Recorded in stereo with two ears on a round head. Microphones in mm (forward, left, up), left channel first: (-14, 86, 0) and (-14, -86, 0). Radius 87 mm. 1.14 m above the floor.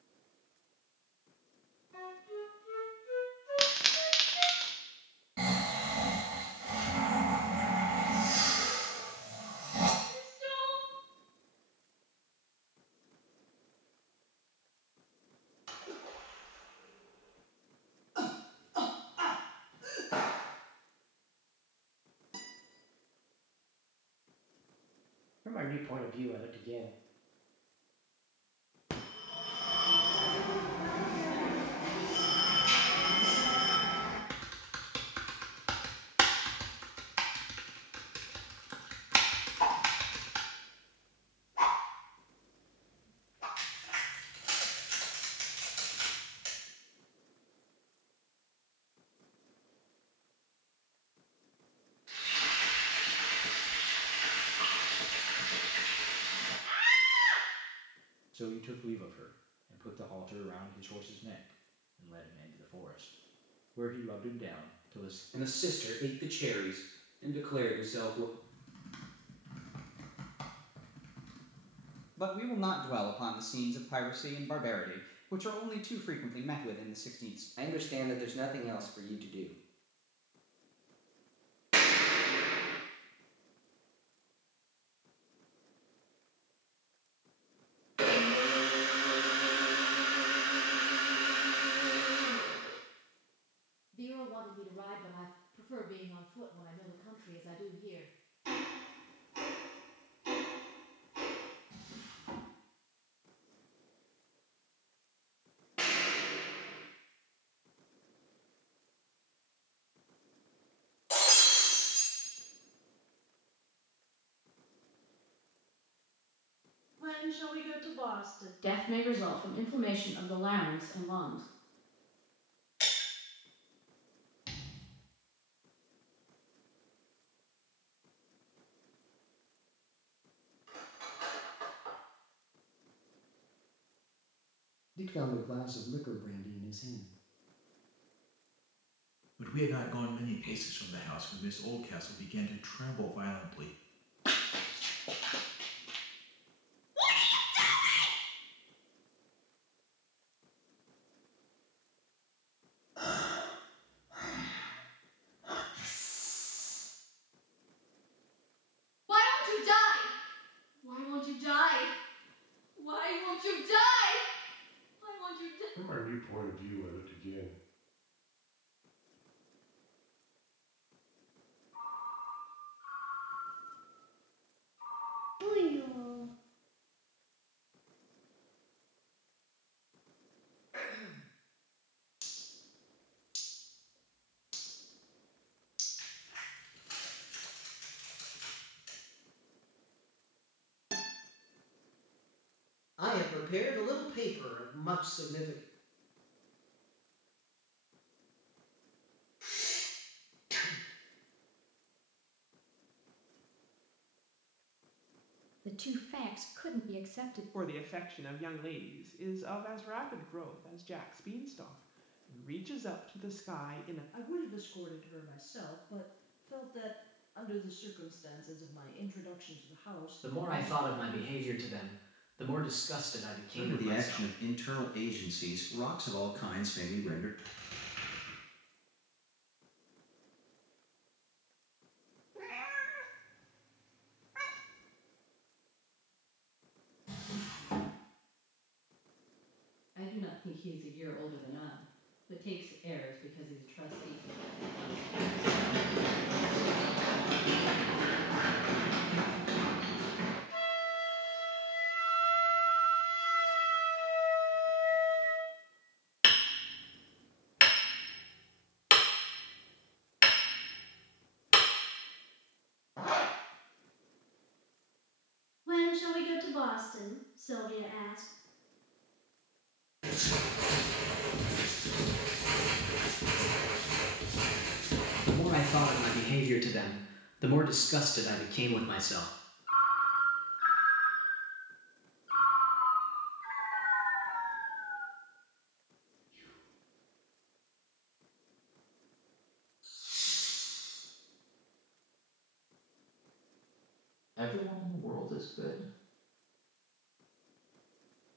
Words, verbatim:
From my new point of view, I looked again. So he took leave of her, and put the halter round his horse's neck, and led him into the forest, where he rubbed him down till his... And the sister ate the cherries, and declared herself... But we will not dwell upon the scenes of piracy and barbarity, which are only too frequently met with in the sixteenth... I understand that there's nothing else for you to do. The Earl wanted me to ride, but I prefer being on foot when I know the country as I do here. When shall we go to Boston? Death may result from inflammation of the larynx and lungs. Dick found a glass of liquor brandy in his hand. But we had not gone many paces from the house when Miss Oldcastle began to tremble violently. What are you doing? Why won't you die? Why won't you die? Why won't you die? Why won't you die? From our new point of view, I looked again. Oh no. I have prepared a little paper of much significance. The two facts couldn't be accepted. For the affection of young ladies is of as rapid growth as Jack's beanstalk, and reaches up to the sky in a... I would have escorted her myself, but felt that, under the circumstances of my introduction to the house... The more I thought of my behavior to them, the more disgusted I became with myself. Under the action of internal agencies, rocks of all kinds may be rendered... I do not think he is a year older than I, but takes airs because he's a trustee. When shall we go to Boston? Sylvia asked. The more I thought of my behavior to them, the more disgusted I became with myself. Everyone in the world is good.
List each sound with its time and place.
1.9 s a flute: 70° left (ahead or behind), 2 m
3.6 s a pop: centre (ahead or behind), 0.6 m
5.4 s snoring: 70° right (ahead or behind), 2.0 m
10.0 s crying: 20° right (ahead or behind), 1.0 m
15.7 s a splash: 70° right (ahead or behind), 1.9 m
18.1 s a shout: 65° right (ahead or behind), 2.5 m
20.1 s a clap: 15° left (ahead or behind), 1.0 m
22.3 s a guitar: 30° right (ahead or behind), 1.0 m
25.4 s a man speaking: 30° right (ahead or behind), 0.6 m
28.9 s a phone ringing: 40° left (ahead or behind), 0.7 m
34.3 s typing on a keyboard: 10° right (ahead or behind), 0.6 m
39.6 s a whoosh: 40° left (ahead or behind), 0.9 m
43.6 s a crack: 30° right (ahead or behind), 1.6 m
52.1 s frying: 80° right, 2 m
56.6 s a scream: 80° right, 2.5 m
58.3 s a man speaking: 25° right (ahead or behind), 0.6 m
65.3 s a man speaking: 75° right (ahead or behind), 2.5 m
68.3 s typing on a keyboard: 30° left (ahead or behind), 0.6 m
72.2 s a man speaking: 15° left (ahead or behind), 0.5 m
77.6 s a man speaking: 30° right (ahead or behind), 0.8 m
81.7 s an explosion: 60° right (ahead or behind), 1.3 m
88.0 s a blender: 85° right, 1.1 m
93.9 s a woman speaking: 50° left (ahead or behind), 1.2 m
98.5 s ticking: 60° right (ahead or behind), 1.8 m
101.7 s a drawer: 60° right (ahead or behind), 2.5 m
105.8 s an explosion: 5° left (ahead or behind), 1.2 m
111.1 s breaking glass: 30° left (ahead or behind), 1.1 m
117.0 s a woman speaking: 15° right (ahead or behind), 1.2 m
118.6 s a woman speaking: 85° left, 2 m
122.8 s breaking glass: 55° left (ahead or behind), 0.8 m
124.5 s a thud: 25° left (ahead or behind), 0.6 m
130.7 s cutlery clinking: 60° right (ahead or behind), 1.7 m
135.0 s a man speaking: 30° left (ahead or behind), 0.6 m
139.4 s a man speaking: 70° left (ahead or behind), 0.8 m
144.2 s running footsteps: 40° left (ahead or behind), 1.5 m; by 146.1 s centre (ahead or behind), 1.2 m
147.0 s a shout: 55° left (ahead or behind), 0.5 m
153.0 s a gasp: 20° left (ahead or behind), 0.6 m
155.7 s a hiss: 80° left, 1.7 m
159.1 s a shout: 60° left (ahead or behind), 1.5 m
165.8 s a man speaking: 85° left, 2.5 m
171.7 s a ringtone: 50° left (ahead or behind), 0.8 m
175.4 s a child speaking: 30° right (ahead or behind), 0.5 m
180.7 s throat clearing: 35° left (ahead or behind), 1.3 m
182.2 s a dropped coin: 30° left (ahead or behind), 0.9 m
186.0 s a crack: 75° left (ahead or behind), 2.5 m
190.9 s a guitar: 30° right (ahead or behind), 0.9 m
193.0 s a man speaking: 50° left (ahead or behind), 1.1 m
199.4 s breathing: 45° left (ahead or behind), 0.7 m
205.7 s a woman speaking: 65° right (ahead or behind), 0.6 m
207.5 s a woman speaking: centre (ahead or behind), 0.5 m
214.1 s a woman speaking: 40° left (ahead or behind), 0.6 m
220.2 s a man speaking: 10° right (ahead or behind), 1.2 m
223.6 s a man speaking: 55° left (ahead or behind), 0.9 m
227.4 s a squeak: 70° right (ahead or behind), 1.9 m
232.3 s a cat meowing: 5° right (ahead or behind), 0.5 m
237.1 s a drawer: 40° left (ahead or behind), 1.0 m
239.9 s a woman speaking: 60° left (ahead or behind), 1.3 m
243.9 s running footsteps: 20° left (ahead or behind), 1.5 m; by 250.4 s 65° right (ahead or behind), 3.5 m
250.5 s a flute: 65° left (ahead or behind), 2.5 m
256.2 s hammering: 45° left (ahead or behind), 1.0 m
263.0 s a zipper: 15° left (ahead or behind), 0.8 m
265.7 s a woman speaking: 70° left (ahead or behind), 1.4 m
270.0 s writing: 80° right, 1.3 m
275.3 s a man speaking: 50° left (ahead or behind), 0.8 m
279.7 s a ringtone: 45° left (ahead or behind), 0.6 m
286.3 s whispering: 50° left (ahead or behind), 1.2 m
289.8 s laughter: 75° left (ahead or behind), 1.9 m
294.4 s a woman speaking: 70° left (ahead or behind), 1.0 m